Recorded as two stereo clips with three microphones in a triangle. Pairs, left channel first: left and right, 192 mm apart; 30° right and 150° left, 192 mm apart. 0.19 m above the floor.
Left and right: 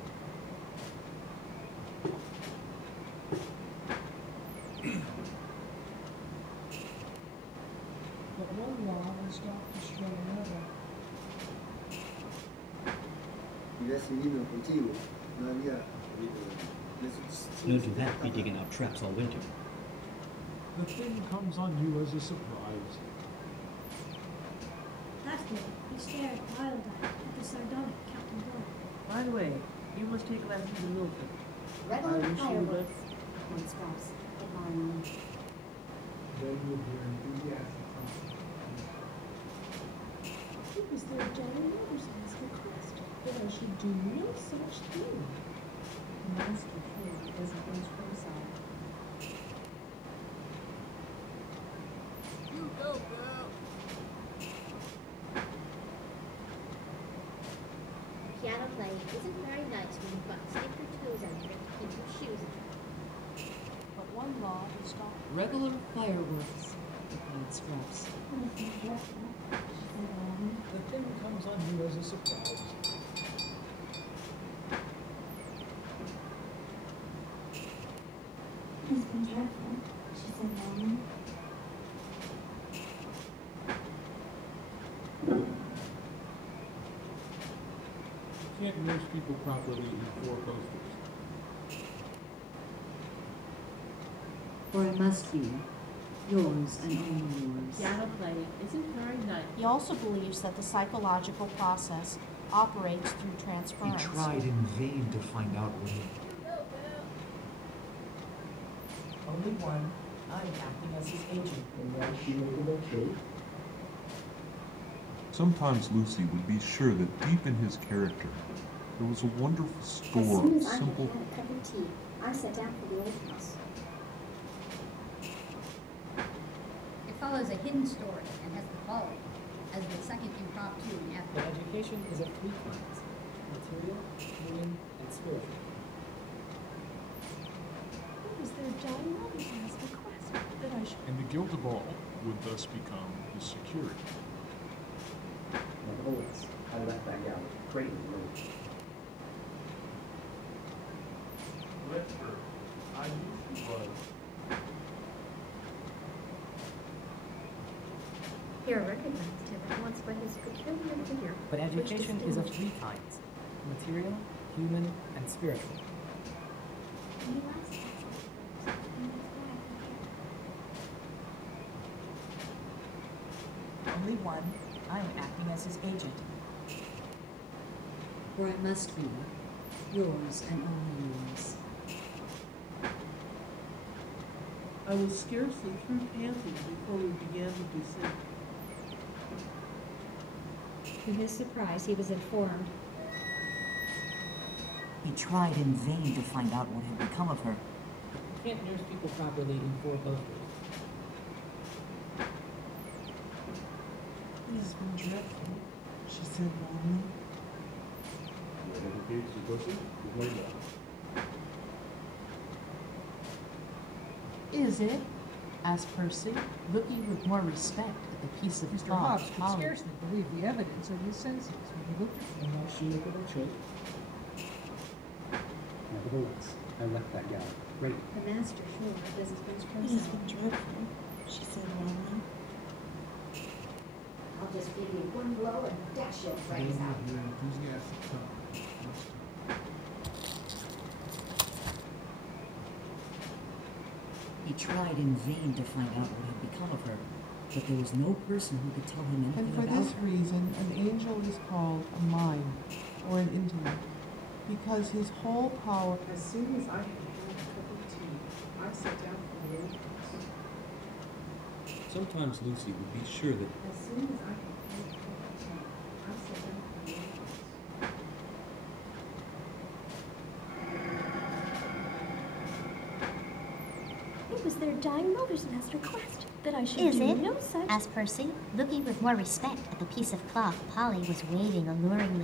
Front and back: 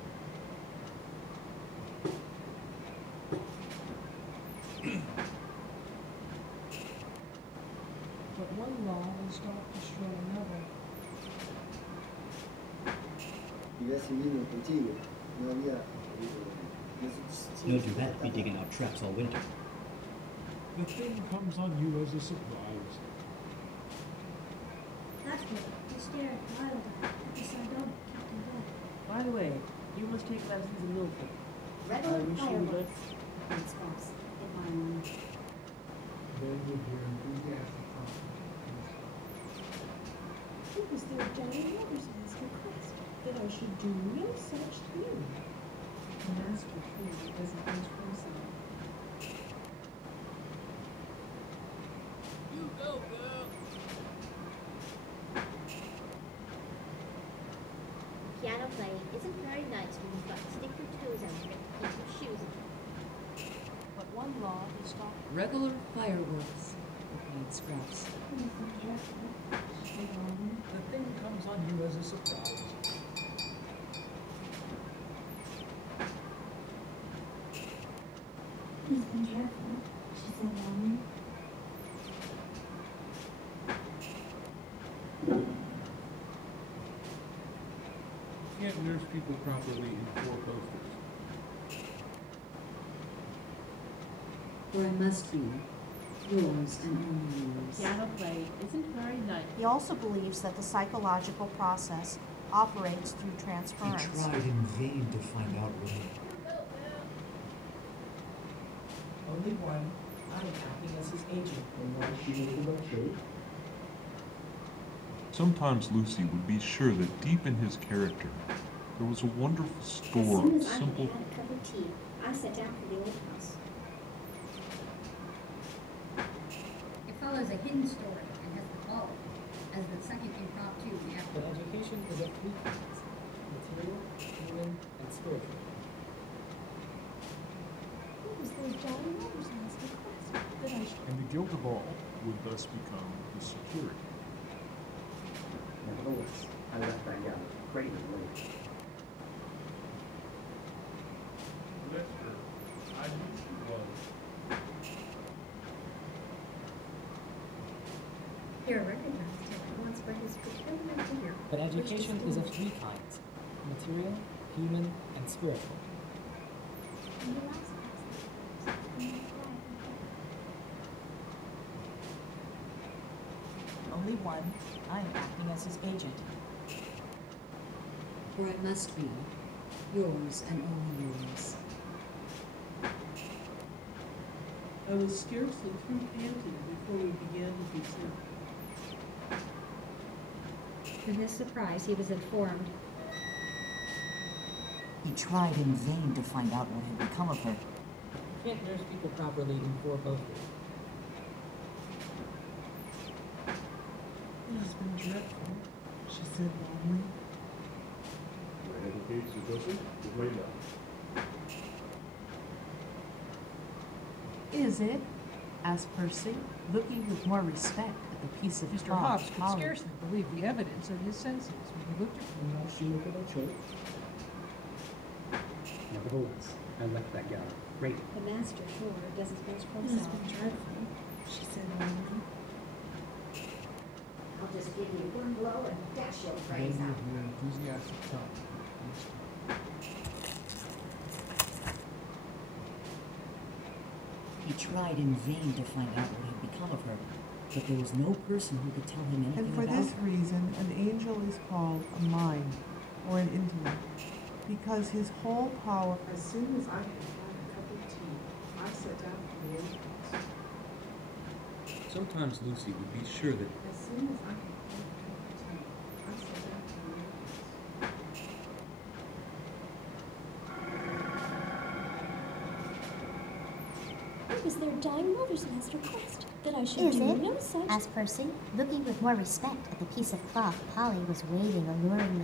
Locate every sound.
2.0 s dishes clattering: 140° left, 5 m
4.8 s throat clearing: 65° left, 1.9 m
8.4 s a woman speaking: 140° right, 2.5 m
13.8 s a man speaking: 100° left, 3 m
17.7 s a man speaking: 125° left, 2.5 m
20.8 s a man speaking: 145° left, 1.5 m
25.2 s a woman speaking: straight ahead, 4.5 m
29.1 s a woman speaking: 60° right, 1.3 m
31.8 s a woman speaking: 25° left, 7 m
36.3 s a man speaking: 15° left, 5.5 m
40.8 s a woman speaking: 110° left, 4 m
46.2 s a woman speaking: 10° left, 7.5 m
52.5 s a child speaking: 20° left, 0.8 m
58.2 s a woman speaking: 155° right, 3 m
64.0 s a woman speaking: 115° left, 1.6 m
65.3 s a woman speaking: 140° left, 1.7 m
68.3 s a woman speaking: 35° left, 8 m
70.7 s a man speaking: 150° left, 4 m
72.2 s a bell: 35° left, 1.8 m
78.8 s a woman speaking: 20° left, 8.5 m
85.2 s a piano: 150° right, 1.7 m
88.4 s a man speaking: 150° left, 1.9 m
94.7 s a woman speaking: 5° right, 1.9 m
97.6 s a woman speaking: 150° right, 2.0 m
99.6 s a woman speaking: 100° left, 1.1 m
103.8 s a man speaking: 10° right, 2 m
106.2 s a child speaking: 20° left, 9.5 m
109.3 s a man speaking: 10° left, 8 m
111.7 s a man speaking: 30° left, 7 m
115.3 s a man speaking: 110° right, 1.0 m
120.2 s a woman speaking: 20° left, 6 m
127.1 s a woman speaking: 5° right, 3.5 m
131.3 s a man speaking: 30° left, 3.5 m
138.2 s a woman speaking: 5° right, 1.1 m
141.1 s a man speaking: 170° right, 1.0 m
145.8 s a man speaking: 30° left, 8 m
151.8 s a man speaking: 10° left, 8 m
158.7 s a woman speaking: 10° right, 2.5 m
161.5 s a man speaking: 155° left, 1.0 m
167.2 s a woman speaking: 45° left, 6 m
173.9 s a man speaking: 55° right, 1.3 m
178.4 s a woman speaking: 115° left, 3 m
184.9 s a woman speaking: 10° left, 2.5 m
191.1 s a woman speaking: 140° left, 3.5 m
193.0 s a flute: 55° right, 1.4 m
195.0 s a man speaking: 155° right, 1.3 m
198.3 s a man speaking: 135° left, 4.5 m
204.5 s a woman speaking: 50° left, 2.5 m
208.6 s a man speaking: 50° left, 3.5 m
214.5 s a woman speaking: 100° left, 1.3 m
218.7 s a woman speaking: 115° right, 1.0 m
222.3 s a man speaking: 80° left, 2.5 m
225.9 s a man speaking: 155° left, 3.5 m
228.1 s a woman speaking: 90° left, 4.5 m
229.8 s a woman speaking: 145° left, 2.5 m
234.3 s a man speaking: 30° left, 9.5 m
236.5 s a man speaking: 90° left, 5 m
240.0 s sawing: 85° right, 0.5 m
244.4 s a man speaking: 115° left, 3 m
249.4 s a woman speaking: 95° left, 1.1 m
256.1 s a woman speaking: 40° left, 9 m
261.9 s a man speaking: 135° left, 2 m
263.6 s a woman speaking: 5° left, 9 m
270.5 s dishes clattering: 50° left, 7 m
274.3 s a woman speaking: 170° left, 1.5 m
276.8 s a woman speaking: 170° left, 1.1 m